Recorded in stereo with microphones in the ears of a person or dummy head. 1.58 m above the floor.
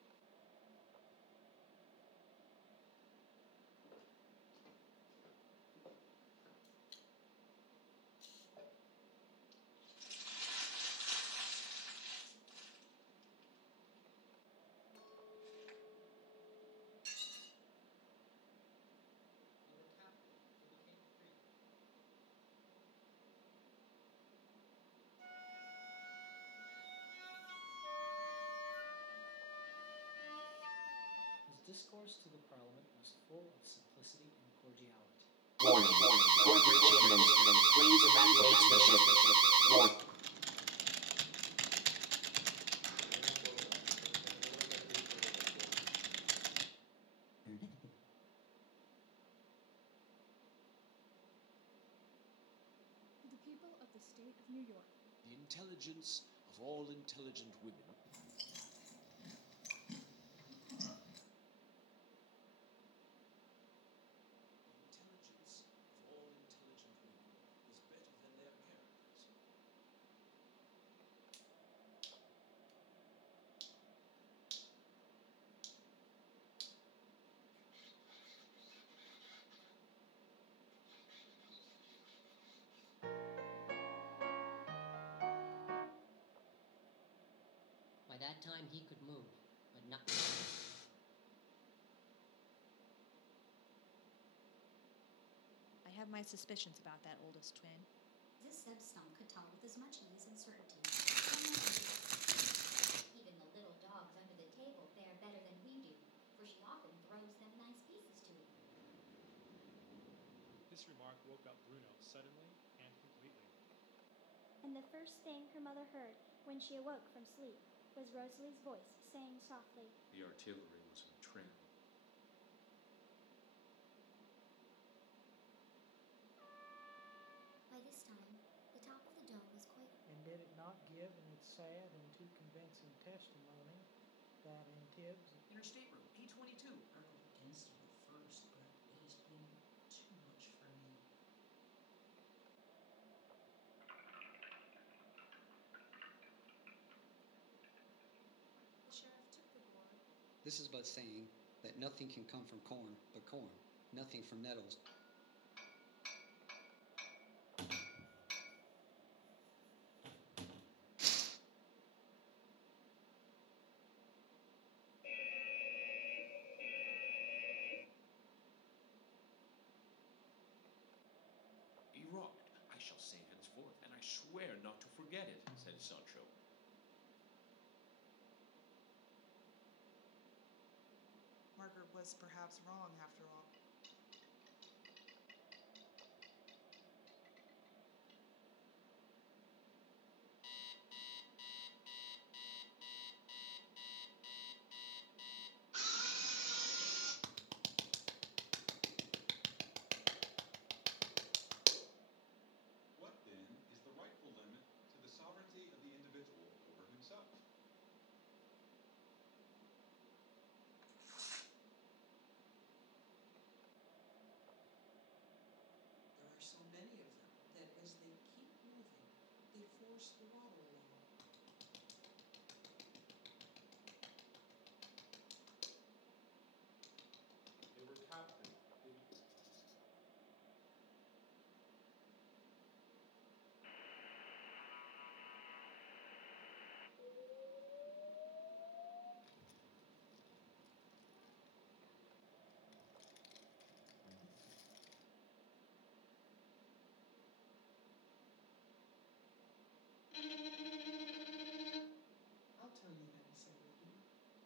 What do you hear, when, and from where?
3.8 s footsteps: 30° left (ahead or behind), 3 m; by 6.5 s centre (ahead or behind), 3.5 m
6.6 s a camera shutter: 40° left (ahead or behind), 3 m
8.6 s crumpling: 15° right (ahead or behind), 5 m
14.9 s a clink: 45° left (ahead or behind), 4.5 m
17.1 s dishes clattering: 65° right (ahead or behind), 4.5 m
19.6 s a man speaking: 45° left (ahead or behind), 4.5 m
25.2 s a flute: 80° right, 3 m
27.8 s a flute: 25° left (ahead or behind), 3.5 m
31.5 s a man speaking: 15° left (ahead or behind), 0.9 m
35.6 s an alarm: 30° right (ahead or behind), 0.8 m
40.0 s typing on a keyboard: 55° right (ahead or behind), 0.6 m
47.5 s breathing: 25° left (ahead or behind), 0.7 m
53.2 s a woman speaking: 45° right (ahead or behind), 0.5 m
55.2 s a man speaking: 25° right (ahead or behind), 0.9 m
58.0 s chewing: centre (ahead or behind), 6 m
64.7 s a man speaking: 85° right, 2.5 m
71.3 s a finger snap: 65° right (ahead or behind), 1.7 m
77.5 s a squeak: 35° right (ahead or behind), 3.5 m
83.0 s a piano: 60° right (ahead or behind), 1.2 m
88.1 s a man speaking: 20° left (ahead or behind), 1.4 m
90.1 s an explosion: 50° left (ahead or behind), 1.5 m
95.8 s a woman speaking: 60° left (ahead or behind), 0.5 m
98.4 s a woman speaking: 80° right, 2.5 m
100.8 s crumpling: 40° right (ahead or behind), 0.5 m
103.1 s a woman speaking: 70° right (ahead or behind), 4 m
108.5 s a sliding door: 10° left (ahead or behind), 3 m
110.7 s a man speaking: 50° right (ahead or behind), 0.7 m
114.6 s a woman speaking: 15° right (ahead or behind), 0.6 m
120.1 s a man speaking: 70° left (ahead or behind), 0.9 m
126.4 s a trumpet: 10° left (ahead or behind), 1.0 m
127.7 s a woman speaking: 55° right (ahead or behind), 1.4 m
130.1 s a man speaking: 10° right (ahead or behind), 0.5 m
135.5 s a man speaking: 70° left (ahead or behind), 1.9 m
136.9 s a woman speaking: 75° right (ahead or behind), 5 m
143.8 s keys jangling: 40° right (ahead or behind), 2.5 m
148.9 s a woman speaking: 90° right, 1.3 m
150.4 s a man speaking: 50° right (ahead or behind), 0.9 m
154.8 s hammering: centre (ahead or behind), 6 m
157.6 s a cupboard door: 40° right (ahead or behind), 0.7 m
161.0 s a whoosh: 60° right (ahead or behind), 0.7 m
165.0 s an alarm: 40° left (ahead or behind), 0.8 m
171.9 s a man speaking: 50° left (ahead or behind), 1.0 m
175.5 s a snare drum: 65° left (ahead or behind), 0.6 m
181.6 s a woman speaking: 70° left (ahead or behind), 1.1 m
183.5 s cutlery clinking: 10° right (ahead or behind), 6 m
190.4 s an alarm clock: 40° left (ahead or behind), 2.5 m
195.7 s a scream: 30° right (ahead or behind), 3 m
197.2 s a clap: 50° right (ahead or behind), 0.7 m
203.0 s a man speaking: 25° right (ahead or behind), 3.5 m
207.3 s a snare drum: 20° right (ahead or behind), 2 m
210.8 s tearing paper: 10° right (ahead or behind), 0.7 m
216.2 s a woman speaking: 85° right, 3 m
221.2 s a clap: 35° left (ahead or behind), 2 m
227.7 s a man speaking: centre (ahead or behind), 2.5 m
229.1 s writing: 50° left (ahead or behind), 2 m
233.6 s a buzzer: 40° left (ahead or behind), 0.7 m
237.0 s an explosion: 45° left (ahead or behind), 3.5 m
239.2 s a child speaking: 55° left (ahead or behind), 0.7 m
244.0 s breathing: 35° left (ahead or behind), 0.8 m
250.1 s a violin: 35° left (ahead or behind), 1.4 m
252.6 s a woman speaking: 25° left (ahead or behind), 4 m